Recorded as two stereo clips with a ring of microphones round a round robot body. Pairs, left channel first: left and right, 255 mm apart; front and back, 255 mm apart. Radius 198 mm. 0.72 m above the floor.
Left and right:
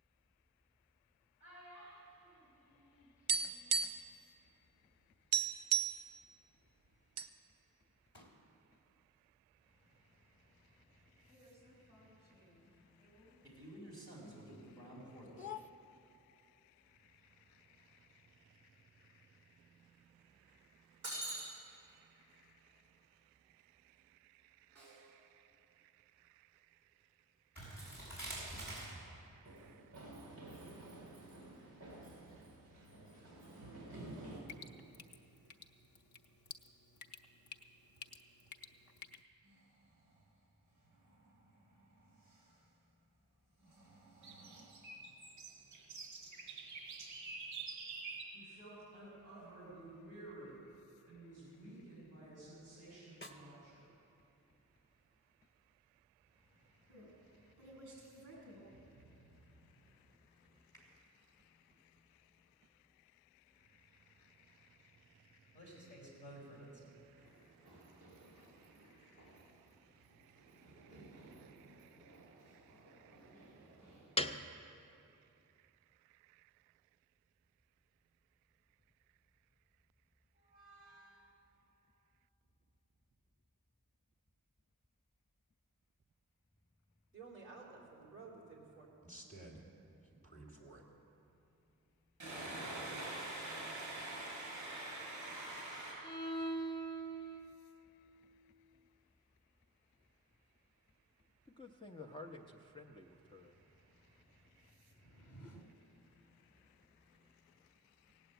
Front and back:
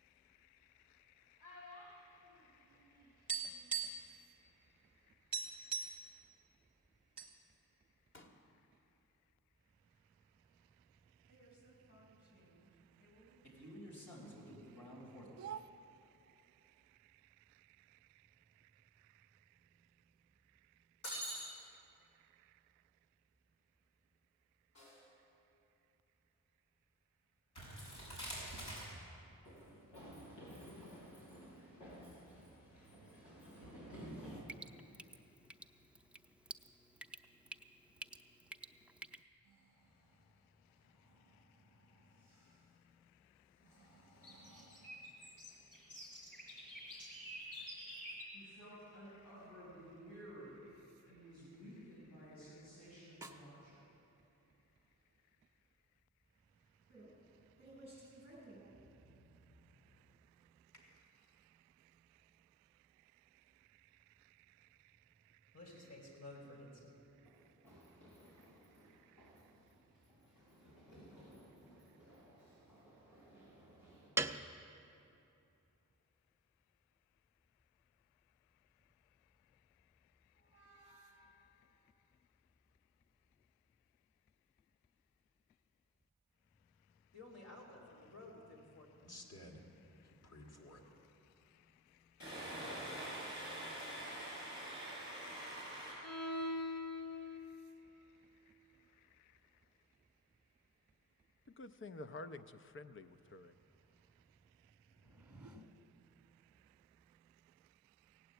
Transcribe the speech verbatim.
Sons will eat brown horse. Unutterably weary, and he was weakened by a sensation of nausea. But he wished to be regular. Alicia's face glowed for an instant. The only outlet from the road within Fort. Instead, he prayed for it. A good thing the Harlings are friendly with her.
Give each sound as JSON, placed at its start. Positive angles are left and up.
{"t": 1.4, "sound": "a child speaking", "azimuth_deg": 30, "distance_m": 3.0}
{"t": 3.3, "sound": "tapping", "azimuth_deg": -95, "distance_m": 0.8}
{"t": 8.1, "sound": "a pop", "azimuth_deg": 40, "distance_m": 1.3}
{"t": 11.3, "sound": "a woman speaking", "azimuth_deg": 30, "distance_m": 5.0}
{"t": 13.4, "sound": "a man speaking", "azimuth_deg": -10, "distance_m": 4.0}
{"t": 15.4, "sound": "a child speaking", "azimuth_deg": 155, "distance_m": 0.6}
{"t": 21.0, "sound": "breaking glass", "azimuth_deg": -30, "distance_m": 6.0}
{"t": 24.8, "sound": "a snare drum", "azimuth_deg": 5, "distance_m": 6.5}
{"t": 27.6, "sound": "tearing paper", "azimuth_deg": -5, "distance_m": 6.0}
{"t": 29.4, "sound": "running footsteps", "azimuth_deg": -35, "distance_m": 3.5}
{"t": 34.5, "sound": "dripping", "azimuth_deg": 95, "distance_m": 0.6}
{"t": 39.4, "sound": "snoring", "azimuth_deg": -40, "distance_m": 6.5}
{"t": 44.2, "sound": "a bird", "azimuth_deg": -70, "distance_m": 3.0}
{"t": 48.3, "sound": "a woman speaking", "azimuth_deg": -20, "distance_m": 6.0}
{"t": 53.2, "sound": "a snare drum", "azimuth_deg": 105, "distance_m": 1.4}
{"t": 56.9, "sound": "a woman speaking", "azimuth_deg": -55, "distance_m": 6.5}
{"t": 58.7, "sound": "a thud", "azimuth_deg": -40, "distance_m": 7.0}
{"t": 60.7, "sound": "a finger snap", "azimuth_deg": 10, "distance_m": 3.0}
{"t": 65.5, "sound": "a man speaking", "azimuth_deg": 20, "distance_m": 4.5}
{"t": 67.2, "sound": "running footsteps", "azimuth_deg": -5, "distance_m": 4.0}
{"t": 74.2, "sound": "a piano", "azimuth_deg": 115, "distance_m": 0.7}
{"t": 80.3, "sound": "a squeak", "azimuth_deg": -40, "distance_m": 5.0}
{"t": 87.1, "sound": "a woman speaking", "azimuth_deg": -15, "distance_m": 2.5}
{"t": 89.0, "sound": "a man speaking", "azimuth_deg": 20, "distance_m": 2.0}
{"t": 92.2, "sound": "sawing", "azimuth_deg": -50, "distance_m": 6.0}
{"t": 96.0, "sound": "a violin", "azimuth_deg": 15, "distance_m": 1.5}
{"t": 101.5, "sound": "a man speaking", "azimuth_deg": 25, "distance_m": 0.6}
{"t": 104.9, "sound": "a whoosh", "azimuth_deg": 95, "distance_m": 1.0}